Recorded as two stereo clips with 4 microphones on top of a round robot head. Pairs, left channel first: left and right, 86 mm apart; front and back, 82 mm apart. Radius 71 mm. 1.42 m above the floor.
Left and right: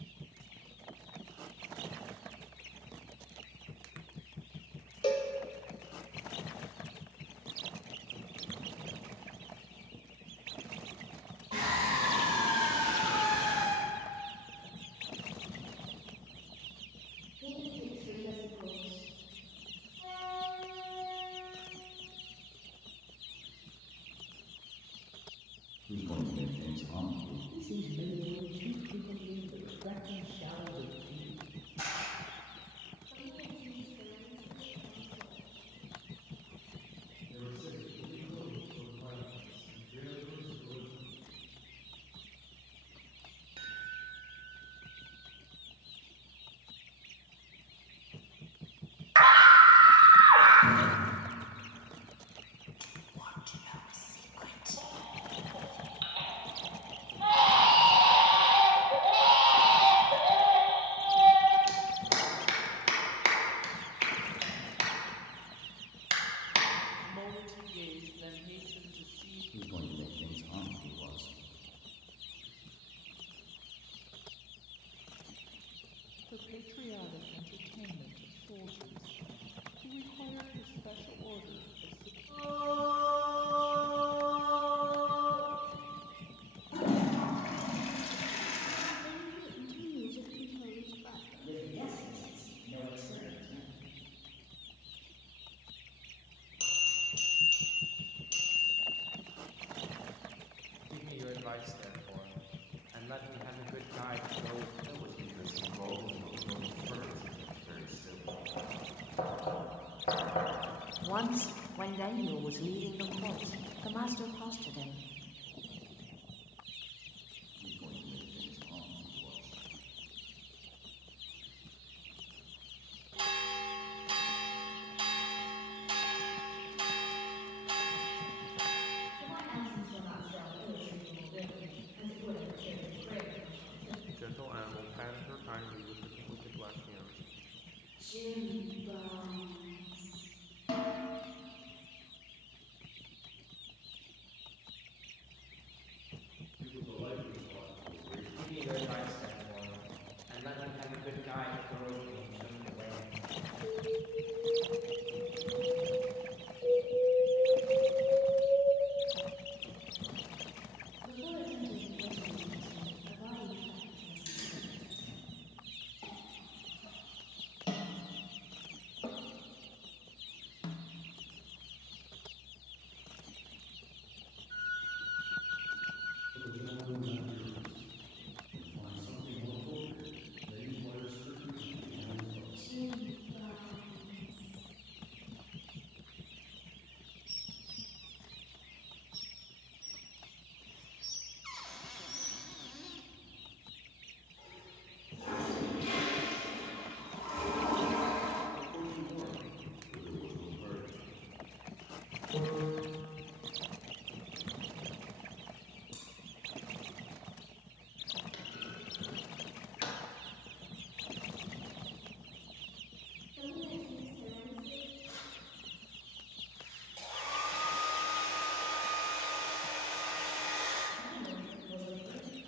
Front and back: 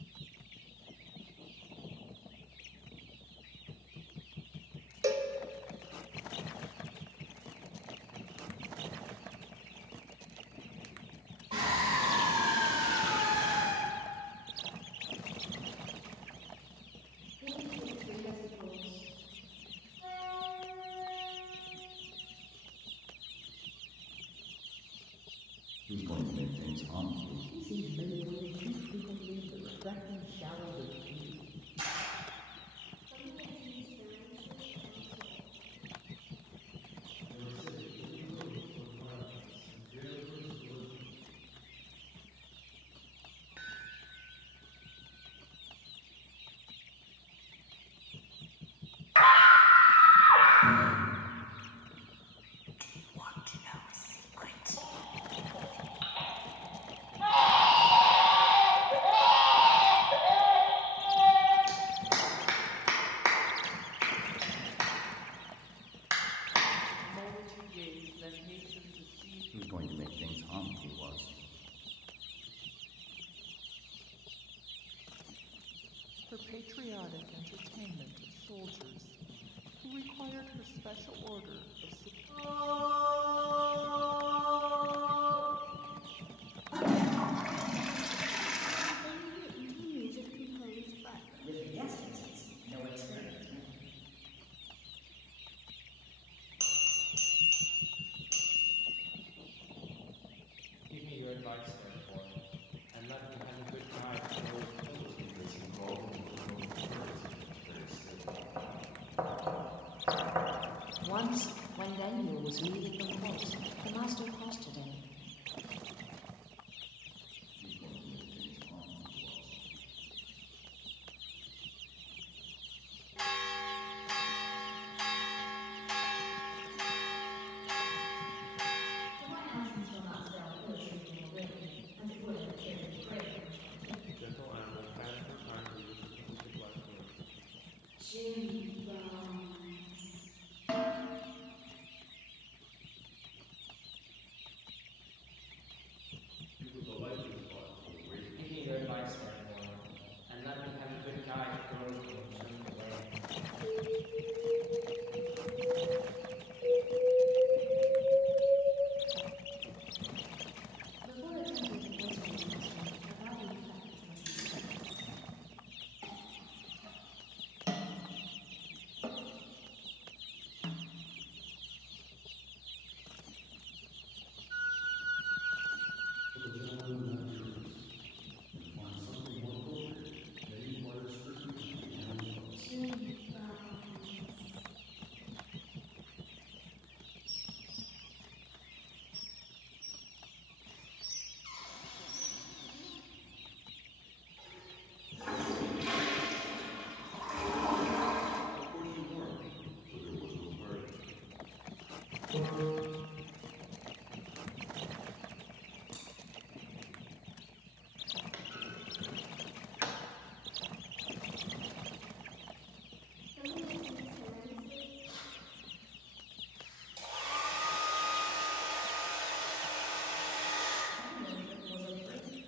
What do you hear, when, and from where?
5.0 s a cowbell: 140° left, 0.5 m
11.5 s a scream: 145° right, 4 m
17.4 s a woman speaking: 150° right, 3.5 m
20.0 s a flute: 130° right, 1.9 m
25.9 s a man speaking: 150° left, 1.1 m
27.5 s a man speaking: 110° right, 1.0 m
31.8 s a camera shutter: 160° right, 4 m
33.1 s a woman speaking: 165° left, 1.9 m
37.3 s a man speaking: 40° left, 3 m
43.6 s a chime: 105° right, 0.9 m
49.1 s a scream: 55° right, 0.7 m
52.8 s whispering: 65° left, 1.0 m
54.8 s a baby crying: 85° right, 1.0 m
61.7 s a clap: 115° right, 1.0 m
67.0 s a woman speaking: 100° right, 0.7 m
69.5 s a man speaking: 115° left, 0.8 m
76.3 s a woman speaking: 130° left, 0.5 m
82.3 s singing: 155° right, 3 m
86.7 s a toilet flushing: 95° left, 0.9 m
89.0 s a woman speaking: 65° left, 0.8 m
91.3 s a man speaking: 125° left, 2.5 m
96.6 s a bell: 125° left, 2.0 m
100.9 s a man speaking: 40° right, 0.9 m
104.9 s a man speaking: 25° right, 1.8 m
108.3 s knocking: 125° left, 1.0 m
111.0 s a woman speaking: 25° left, 0.8 m
117.6 s a man speaking: 40° right, 1.2 m
123.2 s a bell: 85° right, 0.8 m
129.2 s a woman speaking: 165° right, 3.5 m
134.1 s a man speaking: 30° right, 0.8 m
138.0 s a woman speaking: 175° left, 3.5 m
140.7 s a snare drum: 70° left, 1.9 m
146.6 s a man speaking: 65° left, 3 m
148.4 s a man speaking: 175° right, 1.7 m
153.6 s an alarm: 15° left, 3.5 m
156.6 s an alarm: 155° right, 4 m
161.1 s a woman speaking: 145° left, 1.6 m
164.2 s keys jangling: 75° left, 3 m
166.0 s a clink: 140° left, 0.8 m
170.6 s a snare drum: 55° left, 0.6 m
174.5 s a flute: 160° left, 0.9 m
176.3 s a man speaking: 130° right, 2.5 m
182.6 s a woman speaking: 75° left, 3 m
187.3 s dishes clattering: 150° right, 3.5 m
191.4 s a cupboard door: 5° left, 0.7 m
193.1 s a toilet flushing: 95° left, 2 m
198.5 s a man speaking: 60° left, 3 m
202.3 s a piano: 160° right, 3.5 m
205.9 s chewing: 55° left, 4 m
208.3 s a clunk: 120° left, 0.8 m
213.4 s a woman speaking: 145° right, 3 m
215.0 s keys jangling: 30° left, 1.4 m
217.0 s a hair dryer: 165° left, 3 m
220.9 s a woman speaking: 80° left, 2.5 m